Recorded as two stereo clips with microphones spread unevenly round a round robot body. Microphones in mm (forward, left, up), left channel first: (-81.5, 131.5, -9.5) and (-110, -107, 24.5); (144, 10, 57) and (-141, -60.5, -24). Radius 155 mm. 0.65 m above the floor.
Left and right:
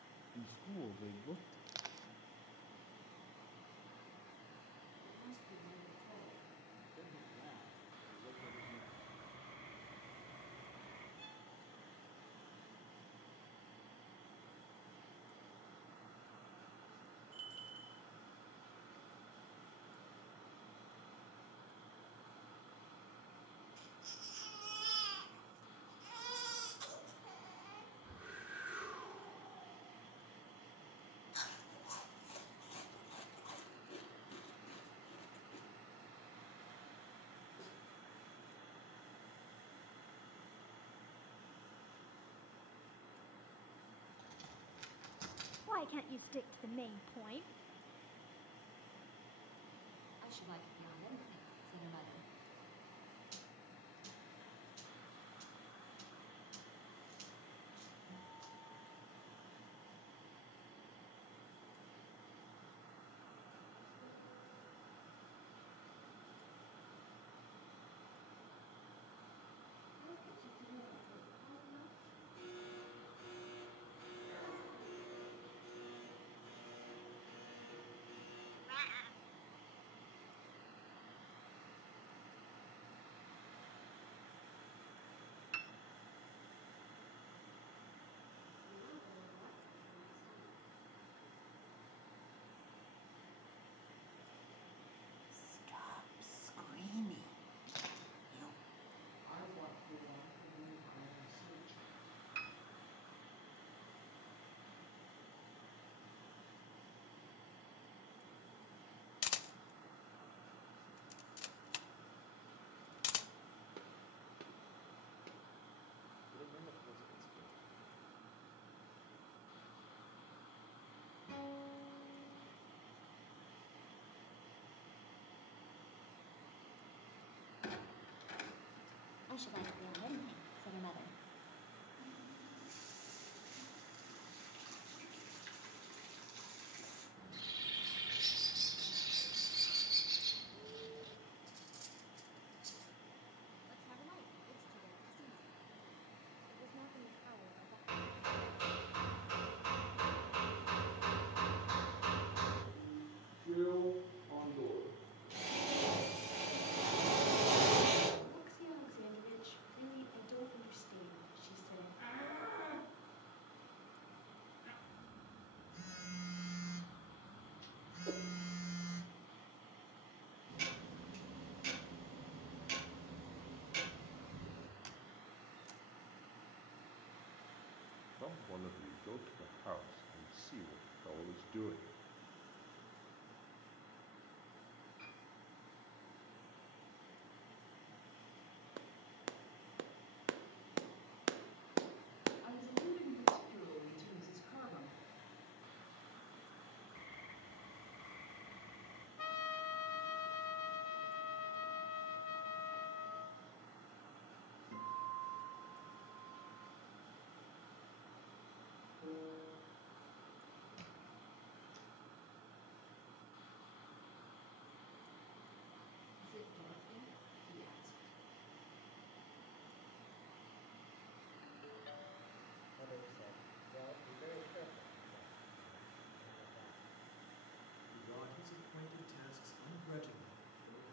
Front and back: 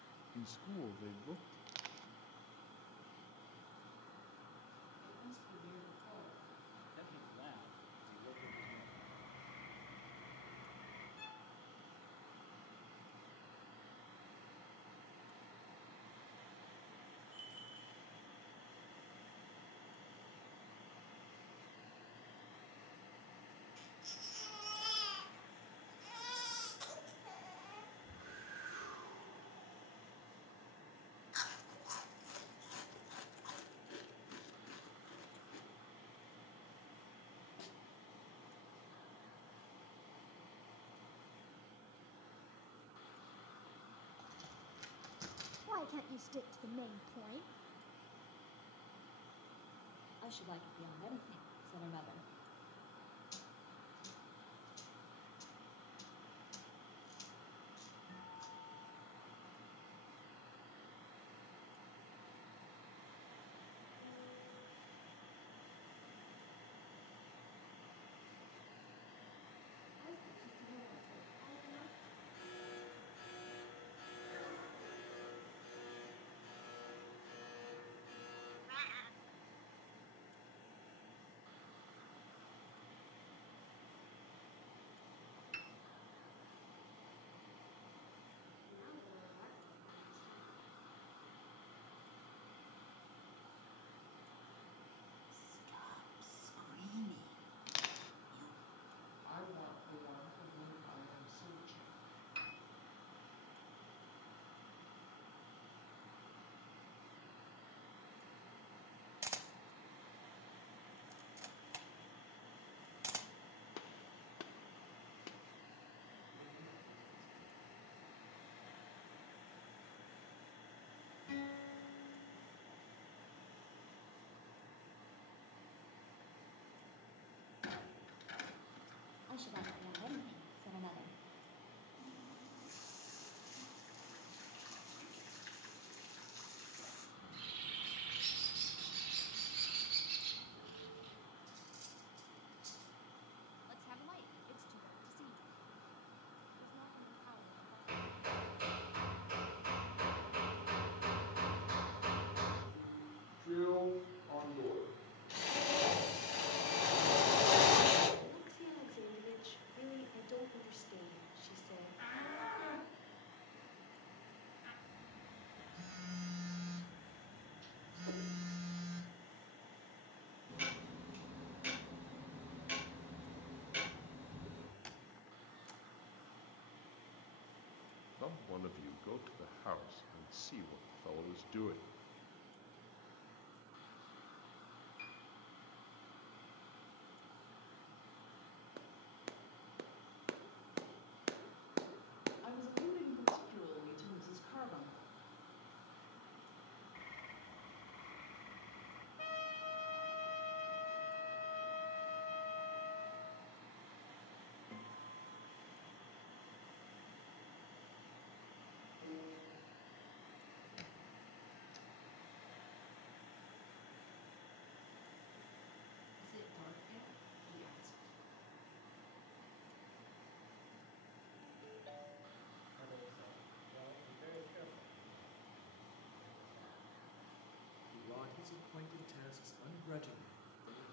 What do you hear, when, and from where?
0.3 s a man speaking: 20° left, 0.5 m; by 1.6 s 130° left, 0.7 m
1.7 s crushing: 160° right, 0.6 m
5.0 s a woman speaking: 55° right, 4.5 m
7.0 s a man speaking: 5° right, 1.3 m
8.4 s a bird: 30° right, 6.5 m
11.2 s a violin: 25° right, 3.5 m
17.3 s a bell: 110° right, 2.0 m
23.8 s a baby crying: 75° right, 3.5 m
28.0 s a whoosh: 175° left, 2 m
31.3 s chewing: 55° left, 1.4 m
37.6 s a snare drum: 5° left, 1.4 m
44.2 s a crack: 90° right, 3.5 m
45.7 s a woman speaking: 150° left, 0.7 m
50.2 s a woman speaking: 60° right, 1.6 m
53.3 s a dropped coin: 65° right, 2 m
58.1 s a guitar: 30° right, 5.5 m
64.0 s a piano: 5° left, 7.5 m
70.0 s a woman speaking: 25° right, 8.5 m
72.0 s an alarm: 10° left, 8.5 m
78.7 s a cat meowing: 110° right, 0.6 m
85.5 s a piano: 115° right, 1.0 m
88.7 s a woman speaking: 20° right, 2.5 m
95.3 s whispering: 175° left, 0.8 m
97.7 s crushing: straight ahead, 1.4 m
99.2 s a woman speaking: 40° right, 4.5 m
102.3 s a piano: 95° right, 2.5 m
109.2 s a camera shutter: 105° left, 0.7 m
113.8 s a gunshot: 35° right, 0.7 m
116.3 s a man speaking: 170° right, 1.5 m
121.3 s a guitar: 15° right, 8.5 m
127.6 s a clunk: 65° left, 2 m
129.3 s a woman speaking: 135° left, 1.8 m
132.0 s a running tap: 65° right, 3.5 m
137.2 s a bird: 175° right, 1.5 m
141.5 s cutlery clinking: 110° right, 4 m
143.7 s a woman speaking: 10° left, 0.8 m
146.5 s a woman speaking: 150° right, 1.8 m
147.9 s hammering: 110° right, 2 m
152.8 s a drill: 30° right, 3 m
158.2 s a woman speaking: 65° left, 2 m
162.0 s a shout: 5° left, 7.5 m
164.8 s a phone buzzing: 160° left, 2 m
168.1 s a whoosh: 165° right, 1.3 m
170.5 s ticking: 80° right, 3.5 m
174.8 s a squeak: 80° right, 1.5 m
178.2 s a man speaking: 5° right, 0.8 m
185.0 s a piano: 5° right, 7 m
188.8 s a clap: 135° right, 0.5 m
192.4 s a woman speaking: 45° left, 2 m
196.9 s a bird: 55° left, 1.7 m
199.2 s a trumpet: 85° left, 1.9 m
204.7 s a guitar: 70° right, 3.5 m
209.0 s a piano: 15° right, 3 m
210.8 s a squeak: 35° right, 1.4 m
216.2 s a woman speaking: 20° right, 6.5 m
221.4 s a ringtone: 115° left, 1.1 m
222.8 s a man speaking: 145° left, 2.5 m
227.9 s a man speaking: 65° left, 1.4 m